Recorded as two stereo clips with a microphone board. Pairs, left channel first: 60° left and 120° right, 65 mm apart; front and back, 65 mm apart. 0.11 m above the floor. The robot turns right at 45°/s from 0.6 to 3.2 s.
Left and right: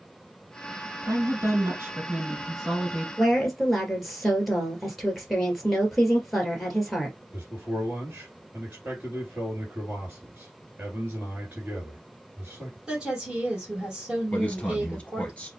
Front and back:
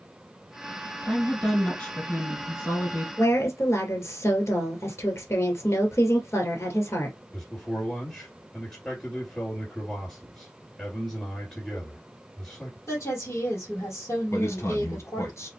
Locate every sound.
1.0 s a woman speaking: 110° right, 3 m; by 3.1 s 15° right, 3 m
3.2 s a woman speaking: 30° right, 2 m; by 7.2 s 25° right, 2 m
7.3 s a man speaking: 75° right, 2 m
12.9 s a woman speaking: 40° right, 3.5 m
14.3 s a man speaking: 5° left, 1.7 m